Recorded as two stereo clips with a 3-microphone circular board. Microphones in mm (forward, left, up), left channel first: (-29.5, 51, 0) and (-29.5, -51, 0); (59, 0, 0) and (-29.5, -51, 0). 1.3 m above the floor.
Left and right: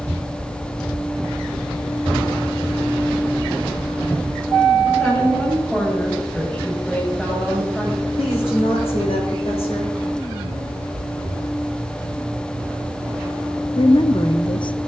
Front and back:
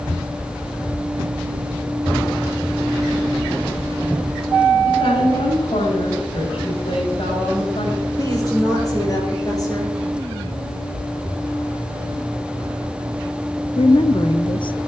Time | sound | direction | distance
4.8 | a woman speaking | 10° left | 7 m
8.2 | a woman speaking | 80° left | 6.5 m
13.8 | a woman speaking | 60° left | 0.6 m